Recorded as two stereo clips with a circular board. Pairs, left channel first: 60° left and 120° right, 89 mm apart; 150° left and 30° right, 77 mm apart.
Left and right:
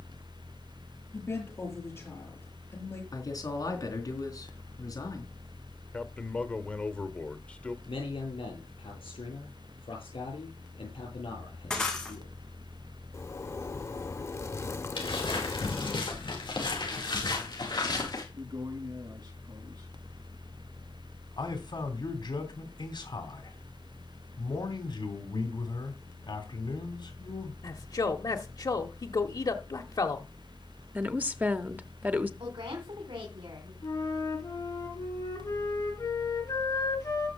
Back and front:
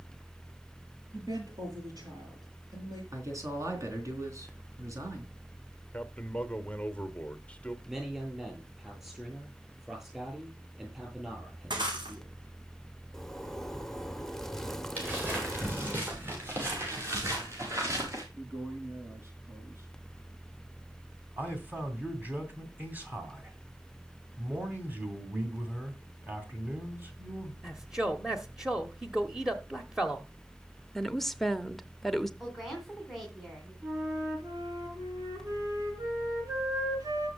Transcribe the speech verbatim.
He bent over the child and laid... I guess all I better do is resign. Captain Muggle went overboard, still... Many young men, Palestrina, Frascati, and Pampanara had disappeared. You're going there, I suppose. I have found your judgment ace high. Mornings you will read with her, afternoons you will... Master Joe, Master Joe, he go eat up blackfellow. Then it was found that it was... Well, Graham for the graveyard.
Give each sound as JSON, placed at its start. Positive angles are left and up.
{"t": 1.1, "sound": "a woman speaking", "azimuth_deg": 5, "distance_m": 6.5}
{"t": 3.1, "sound": "a woman speaking", "azimuth_deg": 15, "distance_m": 3.5}
{"t": 5.9, "sound": "a man speaking", "azimuth_deg": 115, "distance_m": 1.0}
{"t": 7.8, "sound": "a man speaking", "azimuth_deg": 55, "distance_m": 9.0}
{"t": 11.7, "sound": "breaking glass", "azimuth_deg": -20, "distance_m": 4.0}
{"t": 13.1, "sound": "a zipper", "azimuth_deg": 70, "distance_m": 0.9}
{"t": 15.0, "sound": "footsteps", "azimuth_deg": 35, "distance_m": 8.5}
{"t": 18.4, "sound": "a man speaking", "azimuth_deg": -85, "distance_m": 7.0}
{"t": 21.4, "sound": "a man speaking", "azimuth_deg": 35, "distance_m": 3.0}
{"t": 27.6, "sound": "a man speaking", "azimuth_deg": 50, "distance_m": 1.1}
{"t": 30.9, "sound": "a woman speaking", "azimuth_deg": -130, "distance_m": 0.8}
{"t": 32.4, "sound": "a woman speaking", "azimuth_deg": -115, "distance_m": 2.5}
{"t": 33.8, "sound": "a flute", "azimuth_deg": 20, "distance_m": 5.5}